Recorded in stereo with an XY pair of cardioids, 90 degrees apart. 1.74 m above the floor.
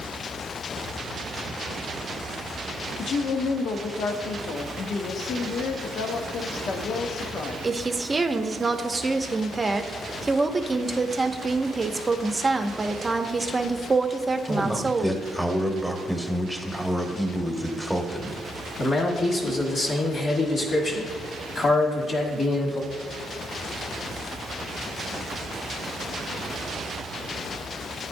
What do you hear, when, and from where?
3.0 s a woman speaking: 70° left, 0.7 m
7.6 s a woman speaking: 25° right, 0.7 m
14.5 s a man speaking: 5° left, 1.2 m
18.8 s a man speaking: 60° left, 1.3 m